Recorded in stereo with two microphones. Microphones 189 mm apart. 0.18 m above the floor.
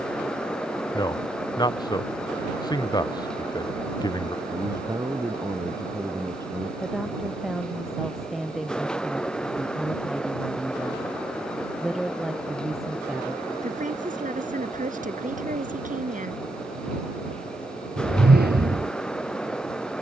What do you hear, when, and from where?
0.9 s a man speaking: 20° left (ahead or behind)
4.5 s a man speaking: 20° right (ahead or behind)
6.8 s a woman speaking: centre (ahead or behind)
13.6 s a woman speaking: 45° right (ahead or behind)
18.0 s a whoosh: 65° right (ahead or behind)